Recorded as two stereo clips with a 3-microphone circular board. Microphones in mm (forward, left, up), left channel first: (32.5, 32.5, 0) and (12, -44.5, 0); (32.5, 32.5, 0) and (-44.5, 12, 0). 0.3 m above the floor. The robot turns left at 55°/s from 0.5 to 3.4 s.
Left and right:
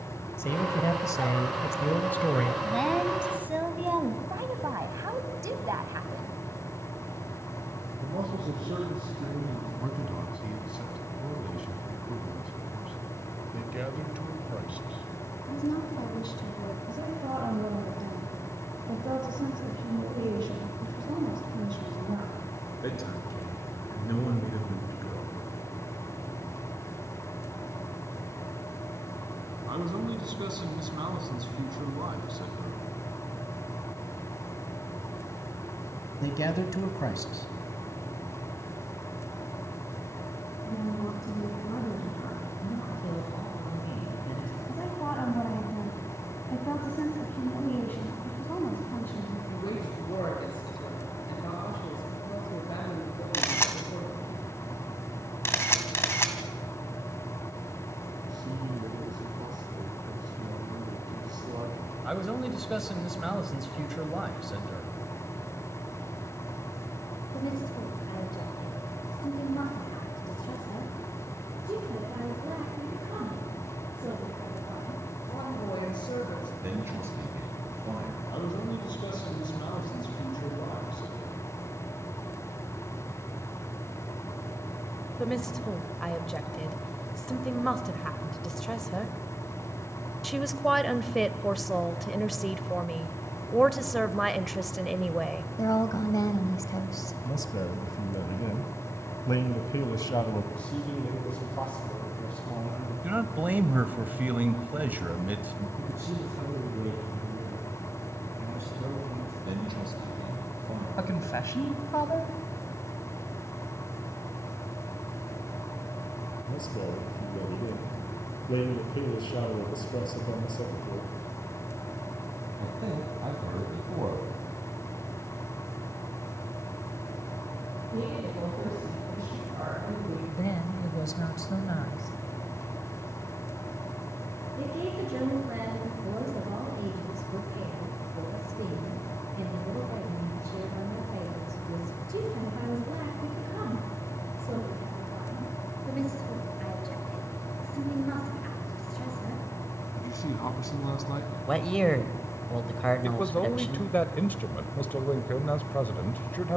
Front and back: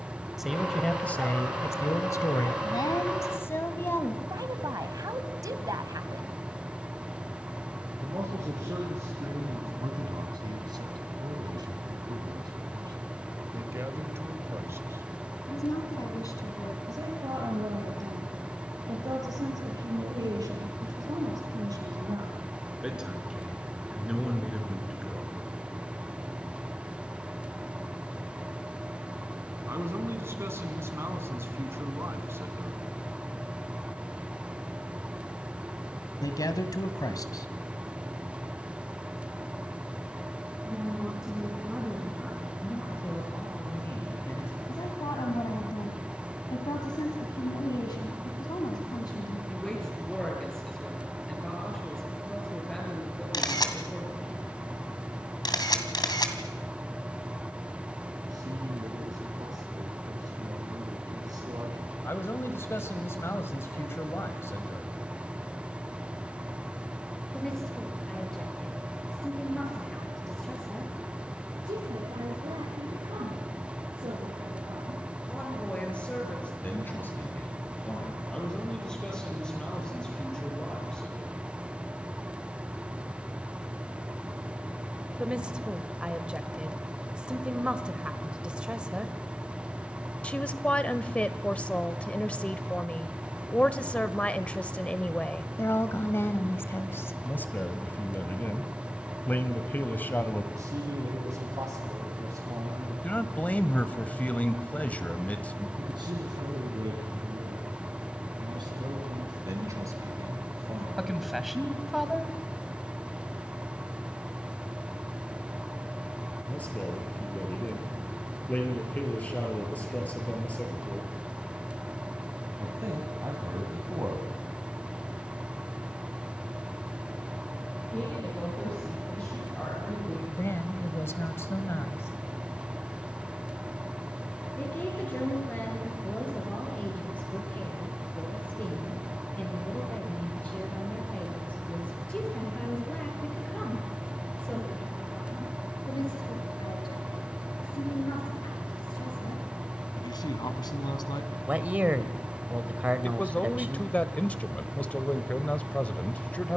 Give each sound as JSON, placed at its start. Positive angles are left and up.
{"t": 0.4, "sound": "a man speaking", "azimuth_deg": 110, "distance_m": 1.5}
{"t": 2.6, "sound": "a woman speaking", "azimuth_deg": 0, "distance_m": 1.7}
{"t": 4.2, "sound": "a woman speaking", "azimuth_deg": -140, "distance_m": 1.6}
{"t": 8.0, "sound": "a man speaking", "azimuth_deg": -115, "distance_m": 6.0}
{"t": 9.8, "sound": "a man speaking", "azimuth_deg": 180, "distance_m": 1.9}
{"t": 13.5, "sound": "a man speaking", "azimuth_deg": -160, "distance_m": 1.6}
{"t": 15.5, "sound": "a woman speaking", "azimuth_deg": 50, "distance_m": 2.5}
{"t": 16.9, "sound": "a woman speaking", "azimuth_deg": -125, "distance_m": 7.5}
{"t": 22.8, "sound": "a man speaking", "azimuth_deg": 115, "distance_m": 4.5}
{"t": 29.7, "sound": "a man speaking", "azimuth_deg": -110, "distance_m": 3.5}
{"t": 36.2, "sound": "a man speaking", "azimuth_deg": 40, "distance_m": 1.8}
{"t": 40.6, "sound": "a woman speaking", "azimuth_deg": 110, "distance_m": 3.5}
{"t": 42.6, "sound": "a man speaking", "azimuth_deg": 75, "distance_m": 6.0}
{"t": 44.7, "sound": "a woman speaking", "azimuth_deg": 10, "distance_m": 2.5}
{"t": 49.5, "sound": "a woman speaking", "azimuth_deg": 95, "distance_m": 5.0}
{"t": 53.3, "sound": "a camera shutter", "azimuth_deg": 20, "distance_m": 2.5}
{"t": 58.3, "sound": "a man speaking", "azimuth_deg": -130, "distance_m": 2.5}
{"t": 62.0, "sound": "a man speaking", "azimuth_deg": -25, "distance_m": 1.7}
{"t": 67.3, "sound": "a woman speaking", "azimuth_deg": 95, "distance_m": 6.5}
{"t": 71.6, "sound": "a woman speaking", "azimuth_deg": -155, "distance_m": 6.5}
{"t": 75.3, "sound": "a woman speaking", "azimuth_deg": 90, "distance_m": 6.0}
{"t": 76.6, "sound": "a man speaking", "azimuth_deg": -50, "distance_m": 6.5}
{"t": 78.3, "sound": "a man speaking", "azimuth_deg": 95, "distance_m": 8.0}
{"t": 85.2, "sound": "a woman speaking", "azimuth_deg": 145, "distance_m": 1.4}
{"t": 90.2, "sound": "a woman speaking", "azimuth_deg": -15, "distance_m": 0.9}
{"t": 95.6, "sound": "a woman speaking", "azimuth_deg": 60, "distance_m": 1.4}
{"t": 97.2, "sound": "a man speaking", "azimuth_deg": 75, "distance_m": 1.3}
{"t": 100.5, "sound": "a man speaking", "azimuth_deg": 145, "distance_m": 10.0}
{"t": 103.0, "sound": "a man speaking", "azimuth_deg": -50, "distance_m": 1.3}
{"t": 105.8, "sound": "a man speaking", "azimuth_deg": -160, "distance_m": 3.5}
{"t": 109.4, "sound": "a man speaking", "azimuth_deg": -115, "distance_m": 6.0}
{"t": 111.0, "sound": "a woman speaking", "azimuth_deg": 105, "distance_m": 2.0}
{"t": 116.5, "sound": "a man speaking", "azimuth_deg": 85, "distance_m": 5.5}
{"t": 122.6, "sound": "a man speaking", "azimuth_deg": -115, "distance_m": 2.5}
{"t": 127.9, "sound": "a woman speaking", "azimuth_deg": -60, "distance_m": 9.5}
{"t": 130.3, "sound": "a woman speaking", "azimuth_deg": 60, "distance_m": 1.3}
{"t": 134.6, "sound": "a woman speaking", "azimuth_deg": -50, "distance_m": 6.0}
{"t": 136.0, "sound": "a woman speaking", "azimuth_deg": -55, "distance_m": 9.5}
{"t": 142.1, "sound": "a woman speaking", "azimuth_deg": -60, "distance_m": 7.0}
{"t": 145.9, "sound": "a woman speaking", "azimuth_deg": -10, "distance_m": 6.5}
{"t": 149.9, "sound": "a man speaking", "azimuth_deg": 35, "distance_m": 2.0}
{"t": 151.5, "sound": "a man speaking", "azimuth_deg": 140, "distance_m": 1.2}
{"t": 153.0, "sound": "a man speaking", "azimuth_deg": 55, "distance_m": 0.9}